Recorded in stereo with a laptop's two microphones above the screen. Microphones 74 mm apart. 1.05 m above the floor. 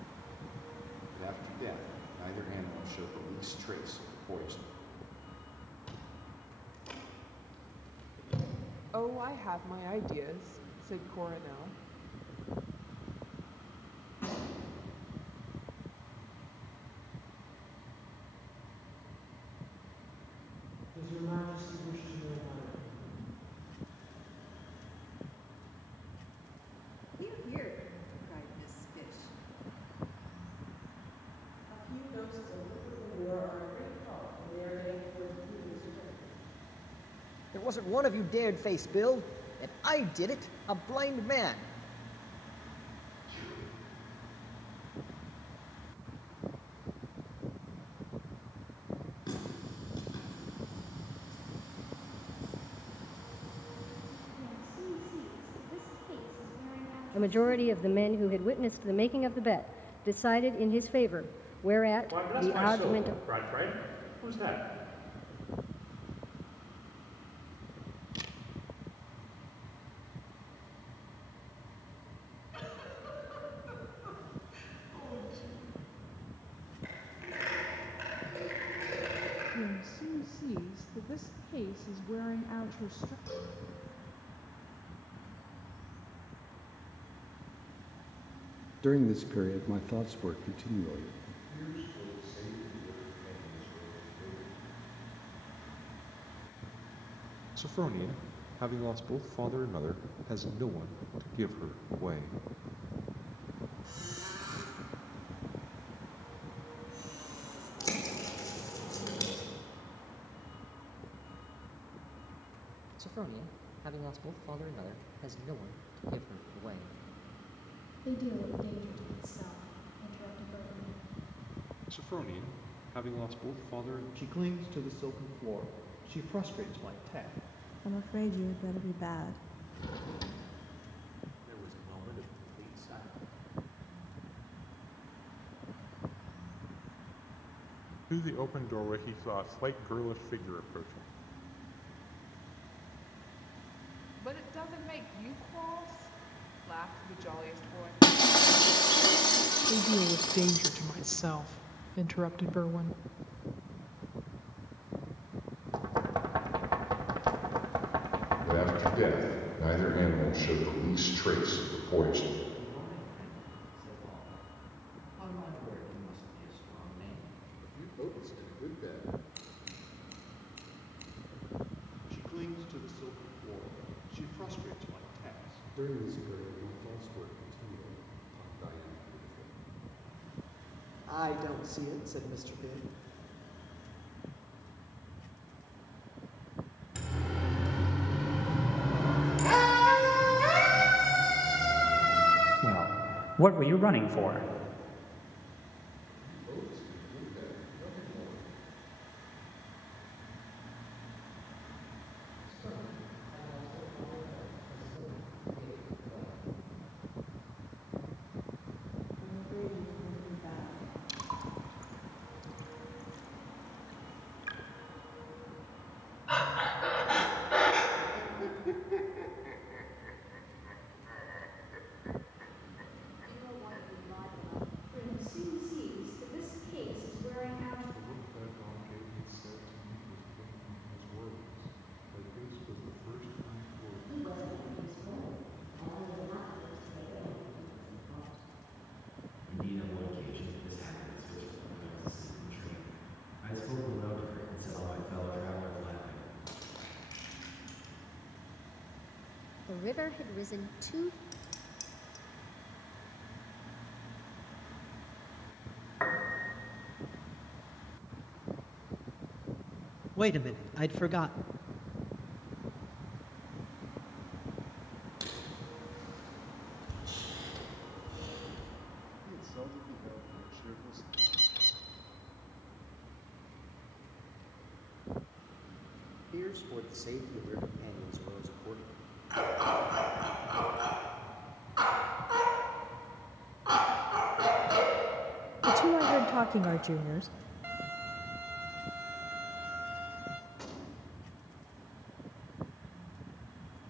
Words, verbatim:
But after death, neither animal showed the least trace of the poison. Oh, I have my ideas, said Coronel. Does your Majesty wish to know my opinion? Hear, hear, cried Miss Fish. A few ghosts of the war are a great help, and they are getting towards being strength. There wasn't one of you dared face Bill, and I did it, a blind man. A majority of the men who had witnessed the making of the bet decided in his favor, whereat well, the odds went up. Cried Fred. Who's that? One soon sees that this case is wearing out her strength. During this period, my thoughts were continually. Here's what the saving liver pennies were devoted to. Sophronia, having lost both father and mother, has no one to give her away. Sophronia, having lost both father and mother, has no one to give her away. They deal with danger to itself, interrupted Bertram. Sophronia, having lost both father and... She clings to the silken floor. She frustrates my attack. I'm afraid you had better be bad. There was a moment of complete silence. Through the open doorway he saw a slight girlish figure approaching. But it doesn't make you cross, laughed the jolliest boy. They deal with danger to myself, interrupted Berwin. But after death, neither animal showed the least trace of the poison. A fine animal, said Hall. Upon my word, he must be a strong man. A few oats and a good bed. She clings to the silken floor. She frustrates my attacks. During this period, my thoughts were continually upon Diana Beautiful. I don't see it, said Mister Big. Well, what were you running for? A few oats and a good bed, nothing more. Sophronia, having lost both father and mother, has no one to give her away. I'm afraid you had better be bad. You don't want to be live enough. Grim soon sees that this case is wearing out. The look that Dongate had said to me was plain in his words, that this was the first kind word. He wasn't one to use cold, and he was not the first to take anything he wasn't taught. Indeed, on one occasion, this happened in Switzerland when I was asleep in the train. I had spoken aloud to her and set all my fellow travelers laughing. The river had risen two... Wait a minute, I'd forgotten. He had seldom beheld a more cheerful... Fears for the safety of their companions arose accordingly. The two I heard talking are juniors.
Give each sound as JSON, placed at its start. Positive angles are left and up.
{"t": 1.1, "sound": "a man speaking", "side_deg": -70, "distance_m": 3.0}
{"t": 5.9, "sound": "chewing", "side_deg": 15, "distance_m": 3.5}
{"t": 8.9, "sound": "a woman speaking", "side_deg": -50, "distance_m": 1.1}
{"t": 14.1, "sound": "a gunshot", "side_deg": 30, "distance_m": 7.0}
{"t": 20.9, "sound": "a woman speaking", "side_deg": -40, "distance_m": 4.0}
{"t": 27.2, "sound": "a woman speaking", "side_deg": 45, "distance_m": 2.5}
{"t": 31.7, "sound": "a woman speaking", "side_deg": 50, "distance_m": 7.0}
{"t": 37.5, "sound": "a man speaking", "side_deg": 45, "distance_m": 0.5}
{"t": 43.3, "sound": "whispering", "side_deg": -70, "distance_m": 7.0}
{"t": 49.3, "sound": "a running tap", "side_deg": 75, "distance_m": 8.5}
{"t": 54.4, "sound": "a woman speaking", "side_deg": -30, "distance_m": 3.0}
{"t": 57.1, "sound": "a woman speaking", "side_deg": 25, "distance_m": 0.6}
{"t": 62.1, "sound": "a man speaking", "side_deg": -70, "distance_m": 3.5}
{"t": 68.2, "sound": "a camera shutter", "side_deg": -65, "distance_m": 1.1}
{"t": 72.5, "sound": "a giggle", "side_deg": 10, "distance_m": 3.0}
{"t": 76.8, "sound": "typing on a keyboard", "side_deg": -40, "distance_m": 9.0}
{"t": 79.5, "sound": "a woman speaking", "side_deg": 65, "distance_m": 0.6}
{"t": 83.3, "sound": "a cowbell", "side_deg": 40, "distance_m": 5.0}
{"t": 88.8, "sound": "a man speaking", "side_deg": -5, "distance_m": 1.0}
{"t": 91.5, "sound": "a man speaking", "side_deg": 10, "distance_m": 3.5}
{"t": 97.6, "sound": "a man speaking", "side_deg": -55, "distance_m": 1.1}
{"t": 103.8, "sound": "a squeak", "side_deg": -70, "distance_m": 3.5}
{"t": 107.8, "sound": "a bird", "side_deg": 55, "distance_m": 4.5}
{"t": 113.0, "sound": "a man speaking", "side_deg": -60, "distance_m": 1.2}
{"t": 118.0, "sound": "a woman speaking", "side_deg": 75, "distance_m": 2.5}
{"t": 121.9, "sound": "a man speaking", "side_deg": 15, "distance_m": 2.0}
{"t": 124.2, "sound": "a man speaking", "side_deg": -25, "distance_m": 1.0}
{"t": 127.8, "sound": "a woman speaking", "side_deg": 40, "distance_m": 0.7}
{"t": 129.8, "sound": "a drawer", "side_deg": 80, "distance_m": 1.7}
{"t": 131.4, "sound": "a man speaking", "side_deg": -50, "distance_m": 3.0}
{"t": 138.1, "sound": "a man speaking", "side_deg": 45, "distance_m": 0.8}
{"t": 144.2, "sound": "a woman speaking", "side_deg": 0, "distance_m": 1.3}
{"t": 148.0, "sound": "breaking glass", "side_deg": 80, "distance_m": 1.0}
{"t": 149.7, "sound": "a woman speaking", "side_deg": 5, "distance_m": 0.6}
{"t": 155.7, "sound": "knocking", "side_deg": -75, "distance_m": 0.9}
{"t": 158.5, "sound": "a man speaking", "side_deg": 85, "distance_m": 4.5}
{"t": 162.6, "sound": "a man speaking", "side_deg": -15, "distance_m": 8.5}
{"t": 167.6, "sound": "a man speaking", "side_deg": 60, "distance_m": 3.5}
{"t": 169.3, "sound": "scissors", "side_deg": -30, "distance_m": 2.0}
{"t": 172.1, "sound": "a man speaking", "side_deg": 0, "distance_m": 3.0}
{"t": 175.8, "sound": "a man speaking", "side_deg": -75, "distance_m": 3.0}
{"t": 181.1, "sound": "a woman speaking", "side_deg": -80, "distance_m": 2.5}
{"t": 186.9, "sound": "a siren", "side_deg": -5, "distance_m": 4.0}
{"t": 192.6, "sound": "a man speaking", "side_deg": 40, "distance_m": 1.2}
{"t": 196.1, "sound": "a man speaking", "side_deg": -70, "distance_m": 6.0}
{"t": 202.5, "sound": "a man speaking", "side_deg": -35, "distance_m": 6.0}
{"t": 209.2, "sound": "a woman speaking", "side_deg": 45, "distance_m": 3.5}
{"t": 211.1, "sound": "a splash", "side_deg": -70, "distance_m": 1.7}
{"t": 216.3, "sound": "breathing", "side_deg": 15, "distance_m": 2.5}
{"t": 218.1, "sound": "laughter", "side_deg": 5, "distance_m": 3.5}
{"t": 223.2, "sound": "a woman speaking", "side_deg": -65, "distance_m": 3.5}
{"t": 224.9, "sound": "a woman speaking", "side_deg": -15, "distance_m": 3.0}
{"t": 227.9, "sound": "a man speaking", "side_deg": -30, "distance_m": 3.0}
{"t": 234.1, "sound": "a woman speaking", "side_deg": -80, "distance_m": 8.5}
{"t": 239.5, "sound": "a man speaking", "side_deg": 25, "distance_m": 7.5}
{"t": 246.5, "sound": "crushing", "side_deg": 70, "distance_m": 4.5}
{"t": 249.7, "sound": "a woman speaking", "side_deg": 40, "distance_m": 0.6}
{"t": 251.3, "sound": "dishes clattering", "side_deg": 55, "distance_m": 2.0}
{"t": 256.0, "sound": "a piano", "side_deg": 25, "distance_m": 2.0}
{"t": 260.2, "sound": "a man speaking", "side_deg": 10, "distance_m": 0.6}
{"t": 265.2, "sound": "writing", "side_deg": -65, "distance_m": 6.0}
{"t": 269.2, "sound": "a man speaking", "side_deg": -75, "distance_m": 2.0}
{"t": 271.1, "sound": "a bird", "side_deg": 35, "distance_m": 0.7}
{"t": 276.3, "sound": "a man speaking", "side_deg": -55, "distance_m": 2.5}
{"t": 279.3, "sound": "a dog barking", "side_deg": -80, "distance_m": 4.5}
{"t": 285.7, "sound": "a woman speaking", "side_deg": -45, "distance_m": 0.6}
{"t": 287.6, "sound": "a violin", "side_deg": -30, "distance_m": 2.0}
{"t": 290.5, "sound": "a gunshot", "side_deg": 5, "distance_m": 3.0}